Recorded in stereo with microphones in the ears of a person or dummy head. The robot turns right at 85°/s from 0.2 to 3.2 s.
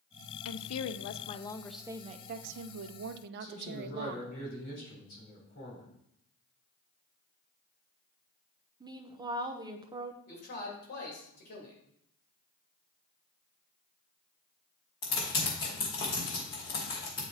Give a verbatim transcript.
And fearing lest my longer stay might vex him who had warned me not to Six and the tarry bride are long. near the instruments in their apartment. Meanwhile, we approach. You've tried twice to kill me.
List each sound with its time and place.
0.5 s a woman speaking: 60° left, 0.5 m; by 4.3 s 65° right, 0.5 m
3.4 s a man speaking: 60° left (ahead or behind), 4 m
8.8 s a woman speaking: 15° right (ahead or behind), 0.7 m
10.3 s a man speaking: 60° left (ahead or behind), 2.5 m
15.0 s typing on a keyboard: 30° left (ahead or behind), 1.2 m